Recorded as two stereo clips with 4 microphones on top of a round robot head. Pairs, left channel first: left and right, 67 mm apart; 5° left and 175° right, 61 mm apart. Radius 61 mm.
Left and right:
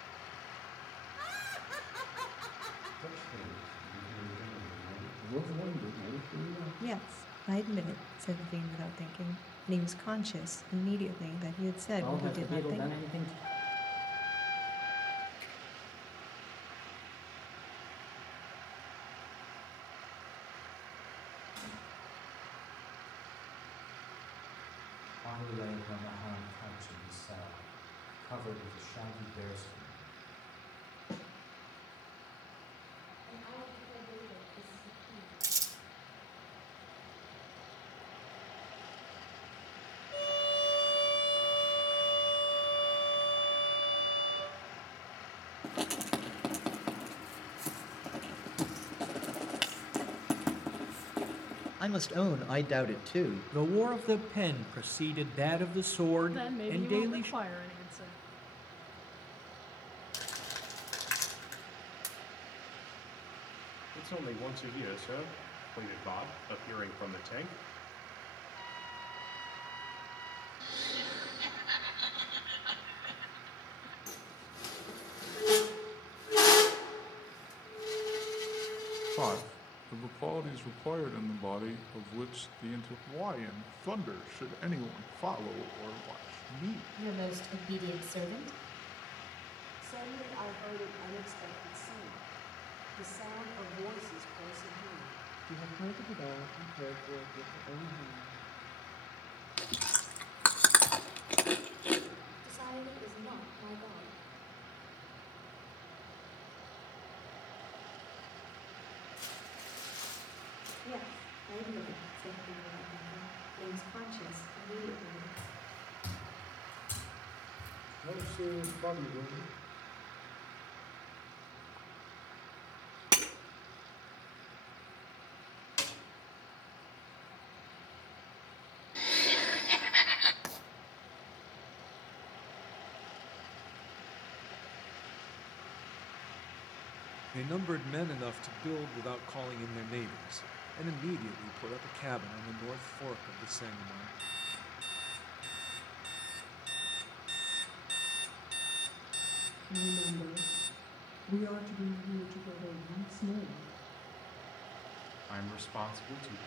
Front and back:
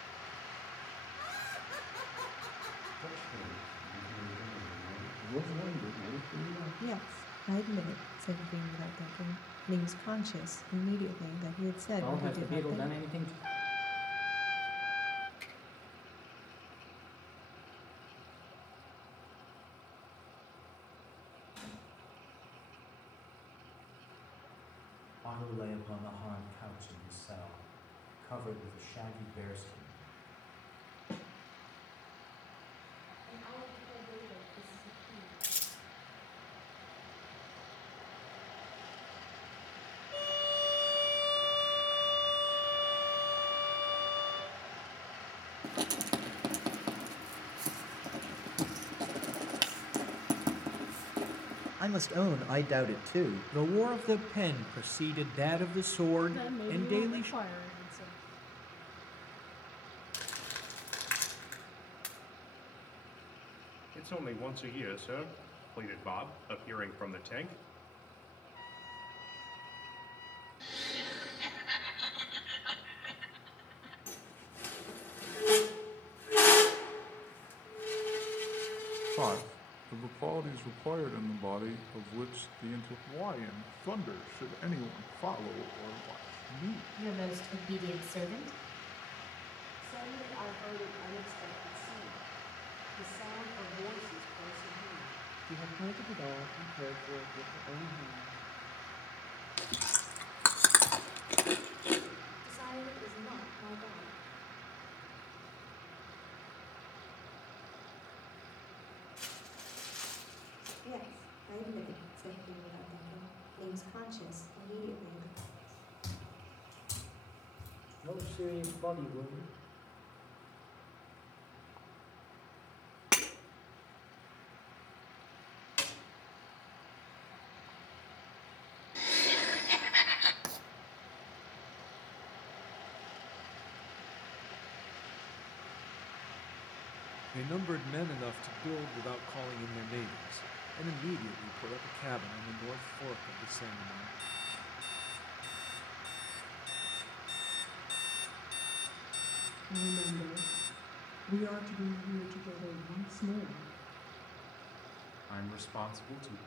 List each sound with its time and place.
1.2 s laughter: straight ahead, 4.5 m; by 2.9 s 5° left, 3.5 m
3.0 s a man speaking: 65° left, 6.5 m
5.2 s a man speaking: 95° right, 1.3 m
6.8 s a woman speaking: 5° left, 0.8 m
12.0 s a man speaking: 60° left, 1.3 m
13.4 s a trumpet: 80° left, 0.7 m
15.4 s a finger snap: 90° left, 7.5 m
21.6 s a gunshot: 75° right, 3 m
25.2 s a man speaking: 55° left, 5.5 m
31.1 s a snare drum: 60° left, 1.7 m
33.3 s a woman speaking: 65° left, 4.5 m
35.4 s crumpling: 60° right, 3 m
40.1 s a violin: 75° left, 4 m
45.6 s writing: 175° right, 0.7 m
51.8 s a man speaking: 165° left, 0.6 m
53.5 s a man speaking: 140° right, 0.5 m
56.3 s a woman speaking: 15° right, 1.0 m
60.1 s crumpling: 55° left, 4 m
62.0 s a pop: 65° right, 1.9 m
64.0 s a man speaking: 70° left, 1.5 m
68.5 s a trumpet: 30° left, 1.6 m
70.6 s laughter: 85° right, 1.4 m
74.1 s a squeak: 60° left, 1.5 m
79.2 s a man speaking: 175° left, 0.7 m
83.1 s a man speaking: 10° right, 0.6 m
87.0 s a woman speaking: 90° right, 3 m
89.8 s a woman speaking: 65° right, 3 m
95.5 s a woman speaking: 105° left, 0.9 m
99.6 s chewing: 35° left, 1.0 m
102.4 s a woman speaking: 80° right, 3.5 m
109.2 s crumpling: 85° left, 7 m
110.8 s a woman speaking: 20° left, 3 m
115.4 s footsteps: 20° left, 8.5 m; by 118.8 s 35° left, 8.5 m
118.0 s a man speaking: 70° right, 3 m
123.1 s breaking glass: 95° right, 1.2 m
125.8 s a snare drum: 55° left, 2.5 m
128.9 s laughter: 30° left, 1.1 m
130.4 s writing: straight behind, 0.7 m
137.3 s a man speaking: 25° right, 0.5 m
144.2 s an alarm clock: 15° right, 0.6 m
149.7 s a woman speaking: 80° left, 1.4 m
155.3 s a man speaking: 15° left, 1.6 m